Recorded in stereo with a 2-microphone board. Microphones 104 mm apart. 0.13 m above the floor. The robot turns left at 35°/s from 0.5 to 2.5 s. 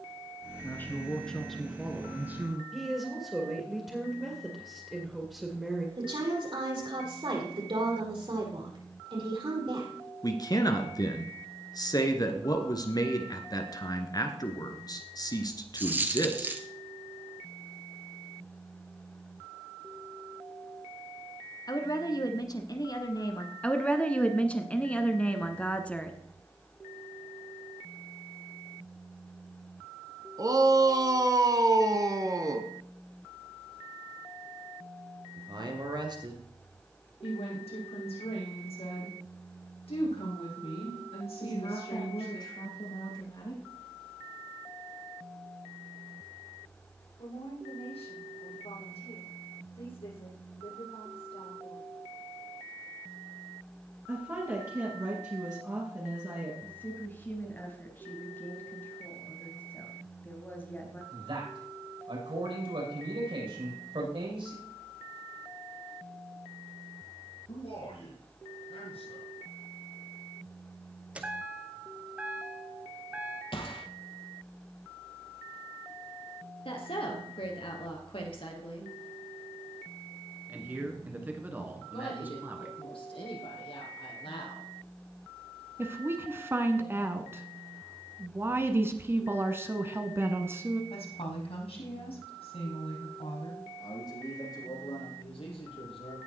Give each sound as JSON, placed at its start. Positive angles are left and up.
{"t": 0.6, "sound": "a man speaking", "azimuth_deg": 35, "distance_m": 1.8}
{"t": 2.7, "sound": "a woman speaking", "side_deg": -5, "distance_m": 2.5}
{"t": 6.0, "sound": "a woman speaking", "side_deg": -55, "distance_m": 4.5}
{"t": 10.2, "sound": "a man speaking", "side_deg": 40, "distance_m": 1.5}
{"t": 15.8, "sound": "a dropped coin", "side_deg": -20, "distance_m": 1.1}
{"t": 21.7, "sound": "a woman speaking", "side_deg": 40, "distance_m": 1.3}
{"t": 23.6, "sound": "a woman speaking", "side_deg": 10, "distance_m": 1.1}
{"t": 30.4, "sound": "a shout", "side_deg": -35, "distance_m": 1.2}
{"t": 35.4, "sound": "a man speaking", "side_deg": -45, "distance_m": 2.0}
{"t": 37.2, "sound": "a woman speaking", "side_deg": 75, "distance_m": 6.0}
{"t": 41.4, "sound": "a woman speaking", "side_deg": 45, "distance_m": 6.5}
{"t": 47.2, "sound": "a woman speaking", "side_deg": 75, "distance_m": 7.5}
{"t": 54.1, "sound": "a woman speaking", "side_deg": -30, "distance_m": 2.5}
{"t": 56.6, "sound": "a woman speaking", "side_deg": 20, "distance_m": 2.5}
{"t": 61.1, "sound": "a man speaking", "side_deg": -60, "distance_m": 6.0}
{"t": 67.5, "sound": "a man speaking", "side_deg": 70, "distance_m": 6.0}
{"t": 71.2, "sound": "a chime", "side_deg": -10, "distance_m": 1.2}
{"t": 73.5, "sound": "a gunshot", "side_deg": 55, "distance_m": 1.9}
{"t": 76.7, "sound": "a woman speaking", "side_deg": 60, "distance_m": 3.0}
{"t": 80.5, "sound": "a man speaking", "side_deg": -20, "distance_m": 1.9}
{"t": 81.9, "sound": "a woman speaking", "side_deg": 60, "distance_m": 5.5}
{"t": 85.8, "sound": "a woman speaking", "side_deg": -25, "distance_m": 1.3}
{"t": 90.9, "sound": "a woman speaking", "side_deg": 70, "distance_m": 5.0}
{"t": 93.8, "sound": "a man speaking", "side_deg": 40, "distance_m": 6.5}
{"t": 95.2, "sound": "a man speaking", "side_deg": 70, "distance_m": 4.5}